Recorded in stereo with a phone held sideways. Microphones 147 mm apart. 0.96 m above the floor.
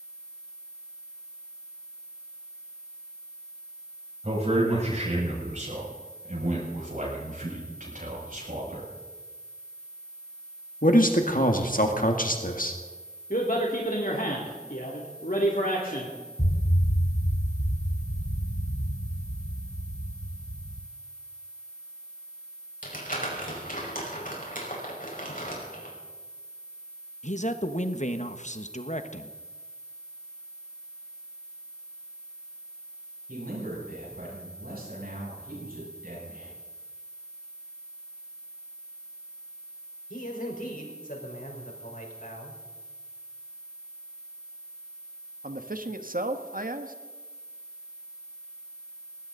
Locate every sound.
4.2 s a man speaking: 50° right (ahead or behind), 6.5 m; by 8.9 s 75° right (ahead or behind), 7.5 m
10.8 s a man speaking: 70° left (ahead or behind), 1.7 m
13.3 s a man speaking: 70° left (ahead or behind), 3 m
16.4 s an explosion: 40° left (ahead or behind), 0.8 m
22.8 s crumpling: 70° left (ahead or behind), 5.5 m
27.2 s a man speaking: 55° left (ahead or behind), 1.2 m
33.3 s a man speaking: 85° right, 7.5 m
40.1 s a man speaking: 70° left (ahead or behind), 4.5 m
45.4 s a man speaking: 75° right (ahead or behind), 1.4 m